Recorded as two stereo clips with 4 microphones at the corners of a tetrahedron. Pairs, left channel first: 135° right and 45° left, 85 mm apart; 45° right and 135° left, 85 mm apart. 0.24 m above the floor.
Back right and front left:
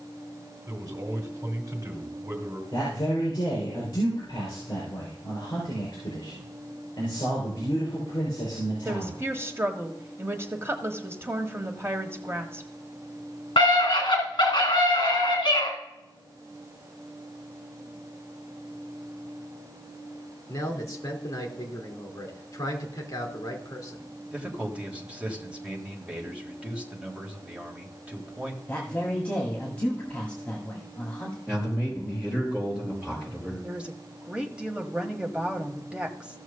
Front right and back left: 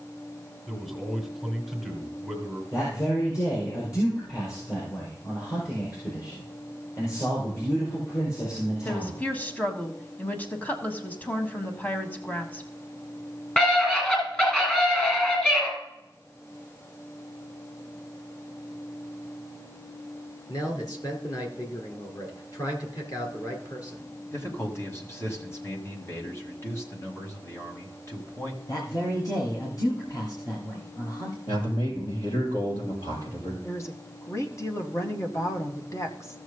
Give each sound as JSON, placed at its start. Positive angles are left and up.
{"t": 0.7, "sound": "a man speaking", "azimuth_deg": 45, "distance_m": 2.0}
{"t": 2.7, "sound": "a man speaking", "azimuth_deg": -90, "distance_m": 5.0}
{"t": 8.8, "sound": "a woman speaking", "azimuth_deg": 10, "distance_m": 1.3}
{"t": 13.6, "sound": "a scream", "azimuth_deg": -115, "distance_m": 3.0}
{"t": 20.5, "sound": "a man speaking", "azimuth_deg": -85, "distance_m": 3.0}
{"t": 24.3, "sound": "a man speaking", "azimuth_deg": -20, "distance_m": 1.8}
{"t": 28.7, "sound": "a man speaking", "azimuth_deg": -65, "distance_m": 2.0}
{"t": 31.5, "sound": "a man speaking", "azimuth_deg": -35, "distance_m": 6.0}
{"t": 33.6, "sound": "a woman speaking", "azimuth_deg": -25, "distance_m": 1.3}